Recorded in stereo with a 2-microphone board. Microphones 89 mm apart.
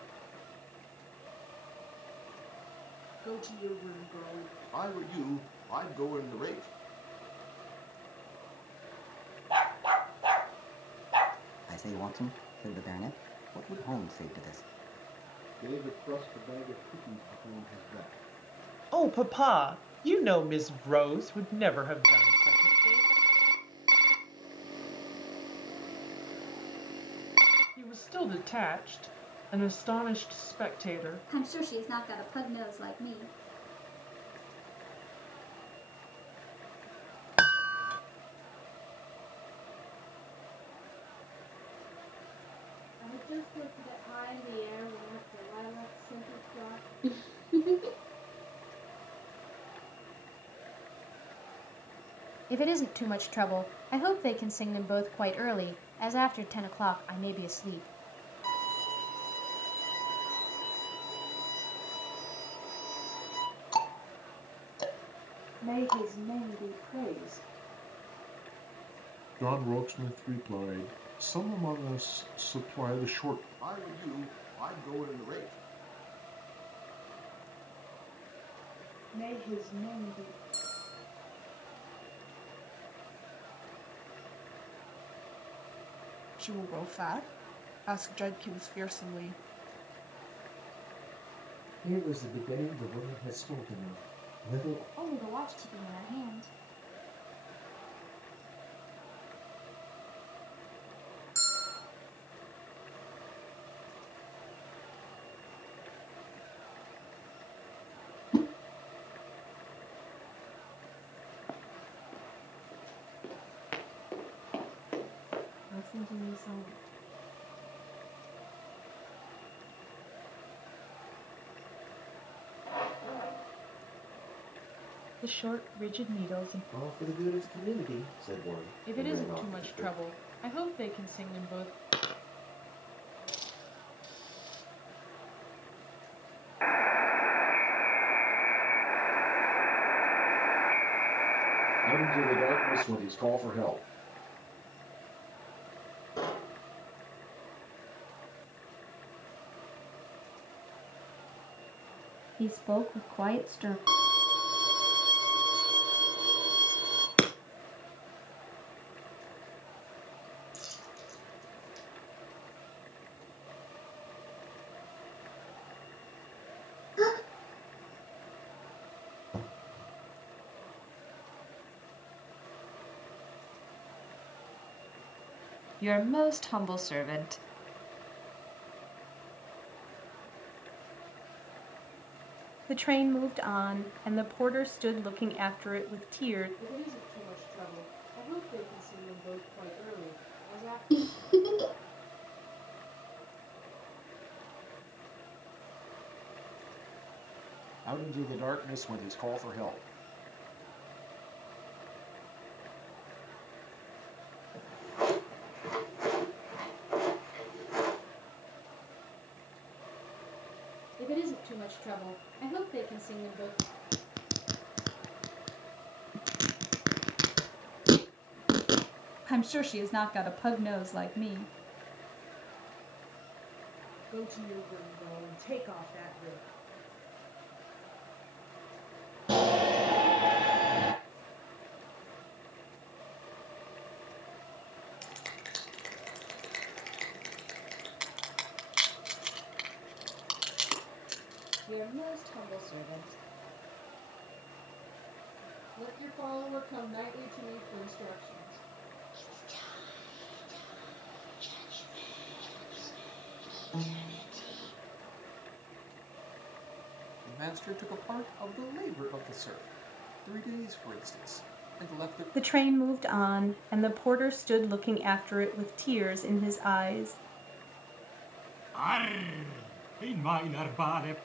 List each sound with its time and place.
3.2 s a woman speaking: 55° left (ahead or behind), 3.5 m
4.6 s a man speaking: 50° left (ahead or behind), 2 m
9.5 s a dog barking: 60° right (ahead or behind), 2 m
11.7 s a man speaking: 40° left (ahead or behind), 1.4 m
15.6 s a man speaking: 55° right (ahead or behind), 2 m
18.9 s a woman speaking: centre (ahead or behind), 1.1 m
22.0 s typing on a keyboard: 50° right (ahead or behind), 0.8 m
27.8 s a woman speaking: 15° left (ahead or behind), 1.4 m
31.3 s a woman speaking: 35° left (ahead or behind), 3 m
37.4 s a chime: 15° right (ahead or behind), 0.6 m
43.0 s a woman speaking: 30° left (ahead or behind), 7 m
47.0 s a giggle: 30° right (ahead or behind), 4.5 m
52.5 s a woman speaking: 30° left (ahead or behind), 1.1 m
58.4 s a violin: 35° left (ahead or behind), 4 m
63.7 s ticking: 55° left (ahead or behind), 1.3 m
65.6 s a woman speaking: 35° right (ahead or behind), 6.5 m
69.4 s a man speaking: 25° right (ahead or behind), 1.5 m
73.5 s a man speaking: 45° right (ahead or behind), 1.9 m
79.1 s a woman speaking: 5° left (ahead or behind), 6 m
80.5 s a bell: 55° right (ahead or behind), 4 m
86.4 s a woman speaking: 10° right (ahead or behind), 1.2 m
91.8 s a man speaking: 35° right (ahead or behind), 7.5 m
94.9 s a woman speaking: 35° right (ahead or behind), 1.9 m
101.3 s a bell: 35° left (ahead or behind), 6 m
108.3 s a whoosh: 50° left (ahead or behind), 2 m
111.5 s running footsteps: 20° left (ahead or behind), 1.4 m
115.7 s a woman speaking: 10° left (ahead or behind), 4.5 m
122.7 s a squeak: 45° left (ahead or behind), 4 m
125.2 s a woman speaking: 20° right (ahead or behind), 0.9 m
126.7 s a man speaking: 10° left (ahead or behind), 6.5 m
128.9 s a woman speaking: 15° left (ahead or behind), 1.2 m
131.9 s a dropped coin: 65° left (ahead or behind), 1.1 m
133.3 s a hiss: 55° left (ahead or behind), 3.5 m
136.6 s a buzzer: 20° left (ahead or behind), 0.5 m
141.8 s a man speaking: 15° right (ahead or behind), 5 m
146.2 s knocking: 45° left (ahead or behind), 3 m
152.4 s a woman speaking: 20° right (ahead or behind), 1.2 m
153.9 s a violin: 60° right (ahead or behind), 1.4 m
157.2 s breaking glass: 15° left (ahead or behind), 1.6 m
160.5 s a dropped coin: centre (ahead or behind), 3.5 m
167.0 s a gasp: 45° left (ahead or behind), 3.5 m
169.3 s an explosion: 10° right (ahead or behind), 7.5 m
175.8 s a woman speaking: 5° left (ahead or behind), 1.5 m
182.7 s a woman speaking: 20° right (ahead or behind), 0.9 m
186.6 s a woman speaking: 30° right (ahead or behind), 6.5 m
190.9 s a giggle: 50° left (ahead or behind), 4 m
197.8 s a man speaking: 40° right (ahead or behind), 1.5 m
204.5 s a drawer: 5° left (ahead or behind), 5.5 m
211.0 s a woman speaking: 25° left (ahead or behind), 4 m
213.6 s tearing paper: 50° right (ahead or behind), 0.8 m
219.3 s a woman speaking: centre (ahead or behind), 1.1 m
224.1 s a woman speaking: 20° right (ahead or behind), 5 m
229.3 s a shout: 65° right (ahead or behind), 4 m
235.0 s a finger snap: 10° left (ahead or behind), 3.5 m
238.0 s a crack: 10° right (ahead or behind), 2.5 m
241.7 s a woman speaking: 65° right (ahead or behind), 4 m
245.8 s a woman speaking: 70° right (ahead or behind), 3.5 m
249.1 s whispering: 15° left (ahead or behind), 7 m
253.7 s a piano: 40° left (ahead or behind), 0.8 m
257.2 s a man speaking: 35° right (ahead or behind), 1.9 m
262.4 s a woman speaking: 25° right (ahead or behind), 1.3 m
268.7 s singing: centre (ahead or behind), 0.9 m